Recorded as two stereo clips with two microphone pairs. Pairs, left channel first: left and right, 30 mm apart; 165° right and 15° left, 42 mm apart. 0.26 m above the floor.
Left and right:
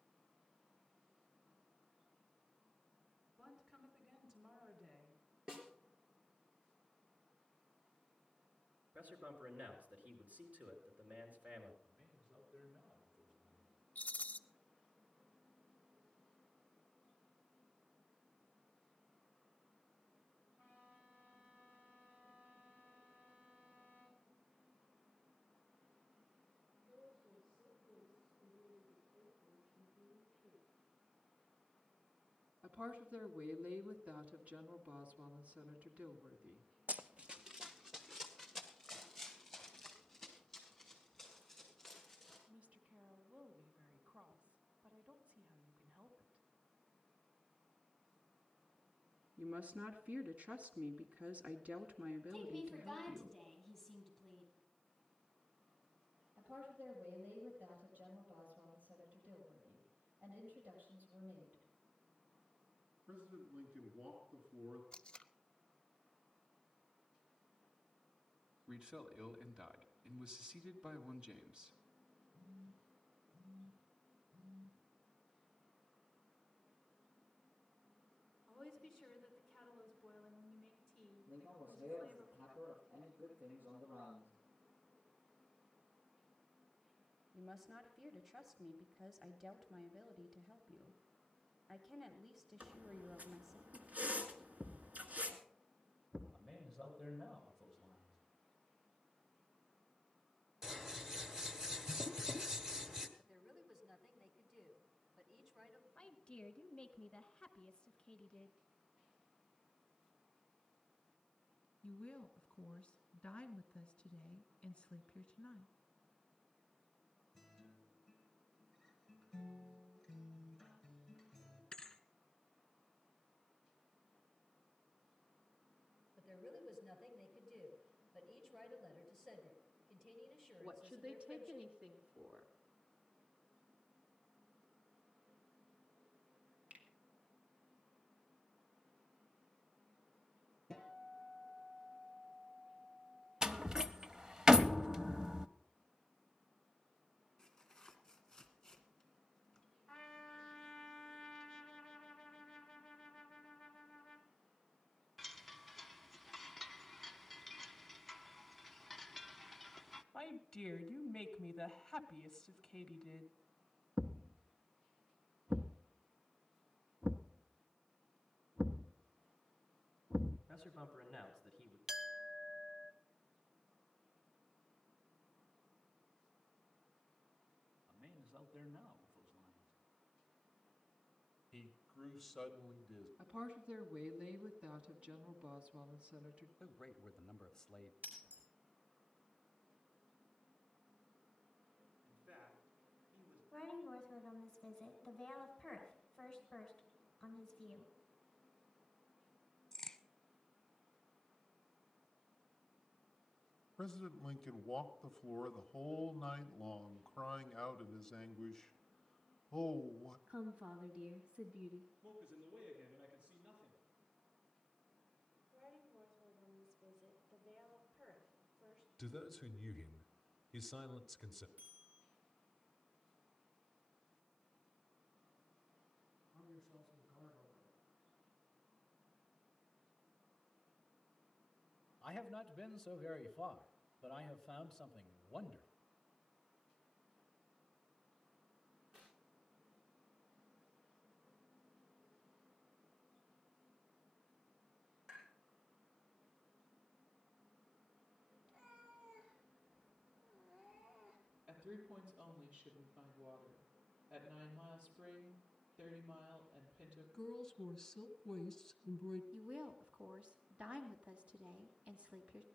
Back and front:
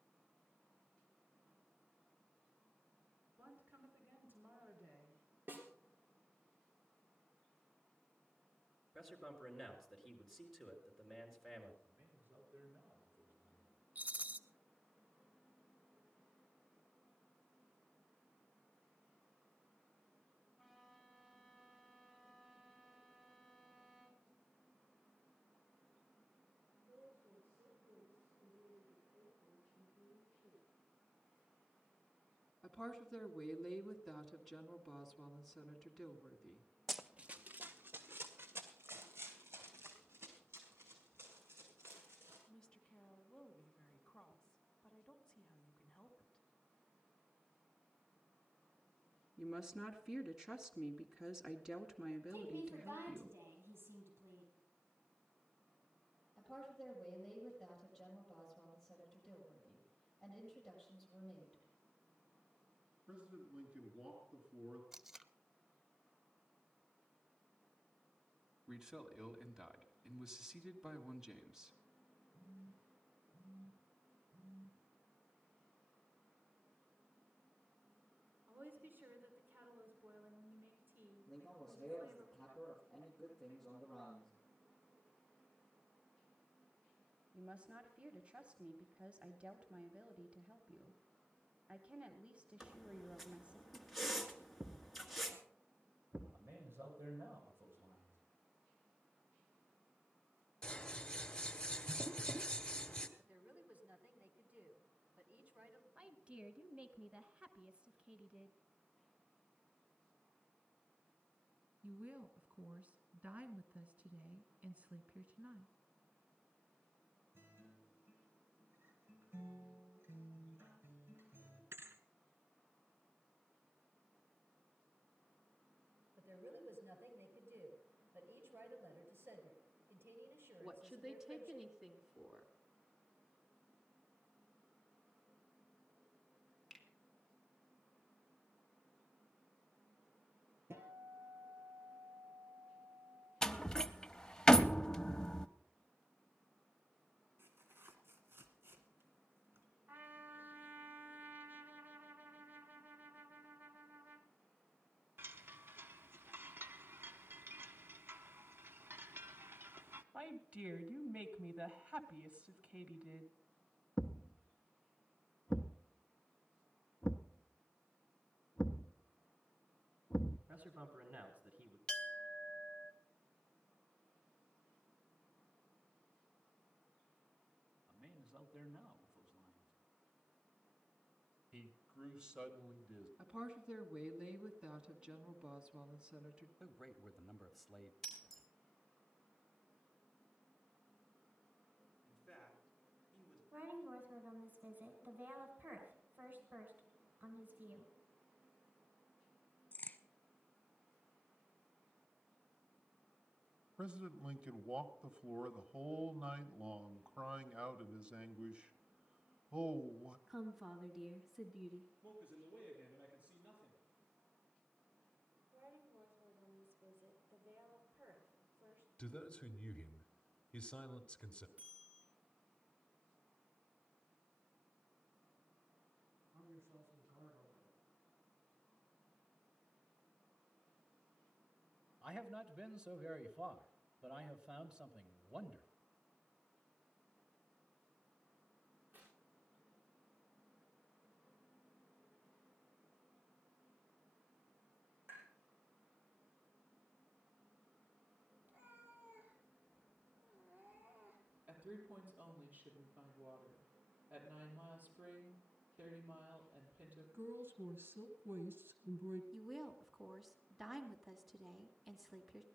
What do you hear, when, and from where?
3.4 s a woman speaking: 20° right, 3.5 m
5.5 s a snare drum: 20° right, 3.5 m
8.9 s a man speaking: 70° right, 4 m
11.8 s a man speaking: 25° right, 5 m
13.9 s a rattle: 60° left, 0.5 m
20.6 s a violin: 80° right, 9 m
26.8 s a woman speaking: 15° right, 6.5 m
32.6 s a woman speaking: 75° right, 2.0 m
36.9 s running footsteps: 80° right, 0.6 m; by 42.4 s 5° left, 8 m
42.5 s a woman speaking: 95° right, 1.7 m
49.4 s a woman speaking: 65° right, 2 m
52.3 s a woman speaking: straight ahead, 8 m
56.4 s a woman speaking: 75° right, 8 m
63.1 s a man speaking: 50° right, 3.5 m
64.9 s tape being pulled: 85° left, 0.6 m
68.7 s a man speaking: 55° right, 1.7 m
72.3 s a phone buzzing: 25° right, 8.5 m
78.5 s a woman speaking: 10° right, 2.5 m
81.3 s a man speaking: 85° right, 9 m
87.3 s a woman speaking: 15° right, 1.2 m
92.6 s a squeak: 75° right, 1.7 m
94.6 s a thud: 30° right, 2 m
96.3 s a man speaking: 10° right, 8.5 m
100.6 s scissors: 125° right, 1.5 m
103.2 s a woman speaking: 20° right, 2 m
106.0 s a woman speaking: 60° left, 1.1 m
111.8 s a woman speaking: 40° left, 1.2 m
117.3 s a guitar: 5° right, 5 m
121.7 s a thud: 25° left, 1.6 m
126.2 s a woman speaking: 10° right, 5 m
130.6 s a woman speaking: 60° right, 2 m
136.7 s a finger snap: 70° right, 1.8 m
140.7 s a guitar: 15° left, 4 m
143.4 s a door slam: 105° right, 0.6 m
147.4 s tearing paper: 20° left, 2 m
149.9 s a trumpet: 15° left, 1.0 m
155.2 s a chime: straight ahead, 0.6 m
160.1 s a woman speaking: 15° left, 1.6 m
164.0 s a thud: 95° right, 0.7 m
170.5 s a man speaking: 15° right, 1.5 m
171.9 s a clink: 135° right, 0.7 m
177.9 s a man speaking: 50° right, 1.8 m
181.5 s a man speaking: straight ahead, 1.5 m
183.2 s a woman speaking: 45° right, 1.8 m
186.6 s a man speaking: 105° left, 0.9 m
188.0 s breaking glass: 80° right, 4.5 m
192.1 s a man speaking: 70° right, 3.5 m
193.5 s a woman speaking: straight ahead, 2 m
199.7 s a crack: 160° left, 1.0 m
203.8 s a man speaking: 30° left, 1.0 m
210.3 s a woman speaking: 65° right, 1.3 m
212.0 s a man speaking: 40° right, 4.5 m
215.5 s a woman speaking: 15° right, 5 m
219.0 s a man speaking: 175° right, 1.0 m
221.6 s a bell: 45° right, 6.5 m
226.3 s a man speaking: straight ahead, 9.5 m
232.0 s a man speaking: 10° left, 1.2 m
238.9 s tearing paper: 25° right, 7.5 m
245.1 s tapping: 20° right, 9.5 m
248.4 s a cat meowing: 25° right, 3 m
251.5 s a woman speaking: 35° right, 6 m
257.1 s a woman speaking: 10° left, 2 m
259.3 s a woman speaking: 70° right, 1.9 m